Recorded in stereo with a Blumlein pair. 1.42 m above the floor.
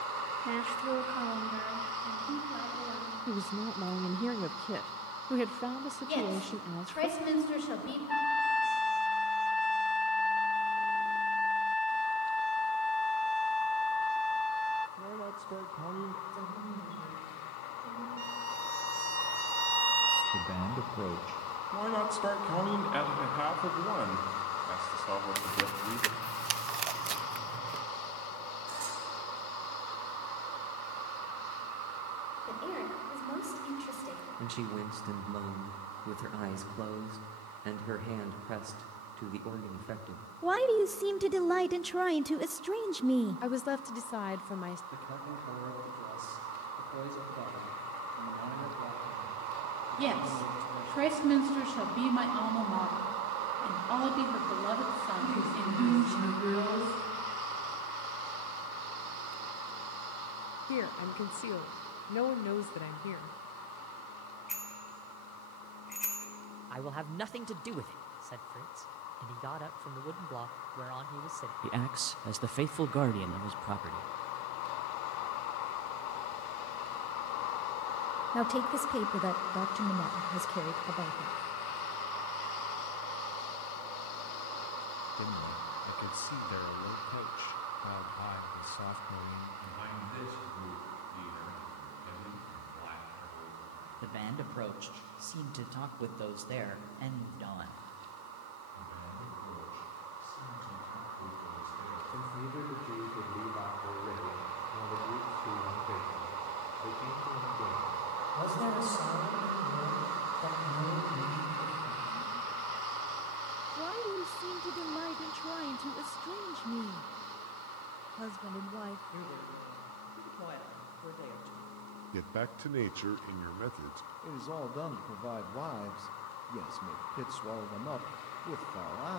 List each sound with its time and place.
0.5 s a woman speaking: 40° right, 1.2 m; by 3.2 s 35° right, 5 m
3.3 s a woman speaking: 5° right, 0.7 m
6.1 s a woman speaking: 35° left, 5 m
8.1 s a trumpet: 5° left, 1.0 m
15.0 s a man speaking: 35° right, 1.2 m
16.3 s a woman speaking: 35° right, 5 m
18.2 s a violin: 60° right, 4.5 m
20.3 s a man speaking: 5° right, 1.3 m
21.7 s a man speaking: 5° right, 3 m
25.4 s chewing: 30° right, 0.7 m
28.7 s a squeak: 65° right, 3 m
32.5 s a woman speaking: 5° left, 6 m
34.4 s a man speaking: 40° right, 2 m
40.4 s a woman speaking: 5° right, 0.8 m
43.4 s a woman speaking: 25° left, 0.7 m
44.9 s a man speaking: 55° right, 3 m
50.0 s a woman speaking: 30° right, 3.5 m
55.2 s a woman speaking: 50° right, 9.5 m
60.7 s a woman speaking: 60° left, 0.8 m
64.5 s a bicycle bell: 5° left, 4 m
66.7 s a man speaking: 20° right, 0.8 m
71.6 s a man speaking: 35° right, 0.5 m
78.3 s a woman speaking: 5° left, 1.3 m
85.2 s a man speaking: 65° left, 0.8 m
89.6 s a man speaking: 60° right, 7.5 m
94.0 s a man speaking: 55° right, 1.5 m
98.7 s a man speaking: 70° right, 7 m
102.1 s a man speaking: 10° left, 4 m
108.3 s a woman speaking: 40° left, 7.5 m
113.8 s a woman speaking: 5° right, 0.7 m
119.1 s a man speaking: 55° left, 2.5 m
122.1 s a man speaking: 60° right, 0.6 m
124.2 s a man speaking: 15° left, 1.5 m